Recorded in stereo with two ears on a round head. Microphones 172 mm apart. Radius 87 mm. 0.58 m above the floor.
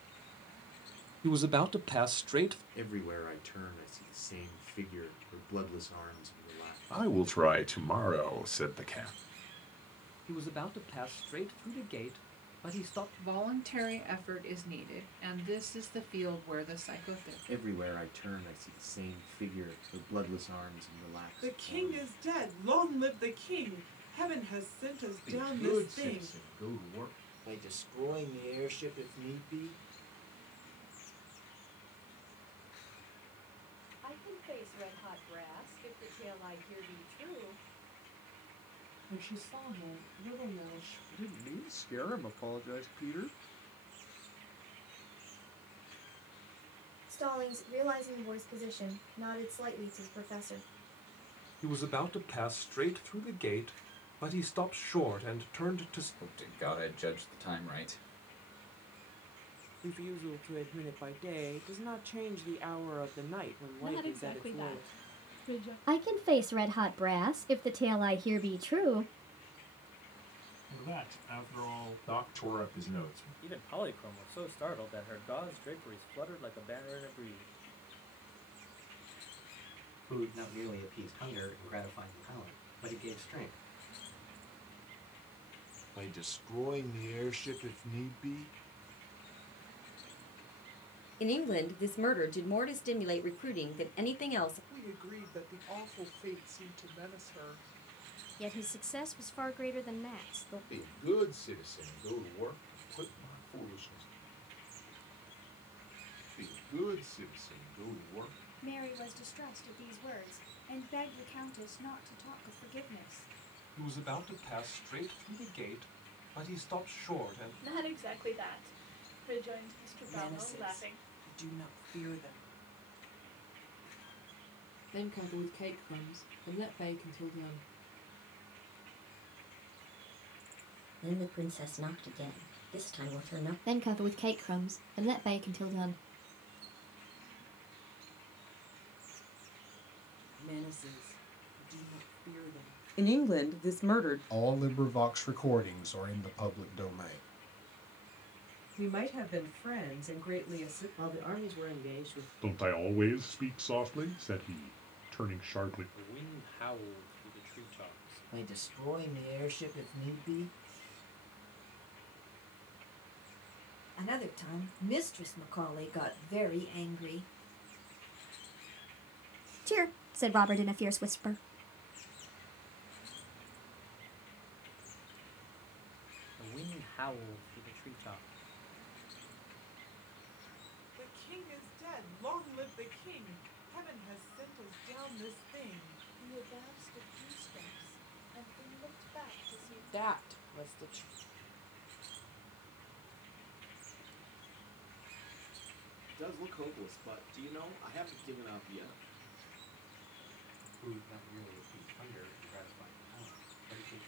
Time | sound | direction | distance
1.2 | a man speaking | 25° right (ahead or behind) | 0.7 m
2.8 | a man speaking | 50° left (ahead or behind) | 1.4 m
6.9 | a man speaking | 5° left (ahead or behind) | 0.8 m
10.3 | a man speaking | 5° left (ahead or behind) | 0.7 m
13.2 | a woman speaking | 50° right (ahead or behind) | 1.4 m
17.5 | a man speaking | 55° right (ahead or behind) | 1.2 m
21.4 | a woman speaking | 65° right (ahead or behind) | 1.4 m
25.3 | a man speaking | 5° right (ahead or behind) | 3 m
27.4 | a man speaking | 40° right (ahead or behind) | 1.8 m
34.0 | a woman speaking | 10° right (ahead or behind) | 3.5 m
39.1 | a woman speaking | 35° right (ahead or behind) | 2.5 m
41.1 | a man speaking | 15° left (ahead or behind) | 0.6 m
47.1 | a woman speaking | 35° right (ahead or behind) | 2.5 m
51.6 | a man speaking | 10° left (ahead or behind) | 1.7 m
56.2 | a man speaking | 15° left (ahead or behind) | 3 m
59.8 | a woman speaking | 10° right (ahead or behind) | 0.9 m
63.8 | a woman speaking | 25° left (ahead or behind) | 0.7 m
65.9 | a woman speaking | 20° right (ahead or behind) | 0.6 m
70.7 | a man speaking | 15° left (ahead or behind) | 4 m
72.1 | a man speaking | 20° left (ahead or behind) | 3 m
73.4 | a man speaking | 10° left (ahead or behind) | 0.8 m
80.1 | a man speaking | 5° left (ahead or behind) | 3.5 m
86.0 | a man speaking | centre (ahead or behind) | 1.2 m
91.2 | a woman speaking | 40° left (ahead or behind) | 1.2 m
94.7 | a woman speaking | 15° right (ahead or behind) | 2 m
98.4 | a woman speaking | 5° left (ahead or behind) | 0.7 m
100.7 | a man speaking | 30° left (ahead or behind) | 2 m
106.4 | a man speaking | 15° right (ahead or behind) | 3.5 m
108.6 | a woman speaking | 40° left (ahead or behind) | 1.3 m
113.8 | a man speaking | 5° left (ahead or behind) | 4 m
117.6 | a woman speaking | 20° right (ahead or behind) | 3.5 m
120.1 | a woman speaking | 5° left (ahead or behind) | 3.5 m
124.9 | a woman speaking | 35° left (ahead or behind) | 1.4 m
131.0 | a woman speaking | 25° right (ahead or behind) | 2 m
133.7 | a woman speaking | 30° right (ahead or behind) | 0.7 m
140.4 | a woman speaking | 25° right (ahead or behind) | 1.1 m
143.0 | a woman speaking | 15° left (ahead or behind) | 0.6 m
144.3 | a man speaking | 15° left (ahead or behind) | 1.0 m
148.8 | a woman speaking | 15° right (ahead or behind) | 3.5 m
151.0 | a man speaking | 50° right (ahead or behind) | 1.5 m
152.4 | a man speaking | 5° right (ahead or behind) | 0.8 m
155.9 | a man speaking | 40° left (ahead or behind) | 1.3 m
158.3 | a man speaking | 15° right (ahead or behind) | 3 m
164.0 | a woman speaking | 30° left (ahead or behind) | 2.5 m
169.7 | a woman speaking | 15° right (ahead or behind) | 0.6 m
176.4 | a man speaking | 15° left (ahead or behind) | 0.9 m
181.0 | a woman speaking | 15° right (ahead or behind) | 2.5 m
186.2 | a woman speaking | 5° right (ahead or behind) | 3.5 m
189.9 | a woman speaking | 25° left (ahead or behind) | 1.1 m
196.1 | a man speaking | 35° right (ahead or behind) | 1.2 m
200.8 | a man speaking | 5° left (ahead or behind) | 3 m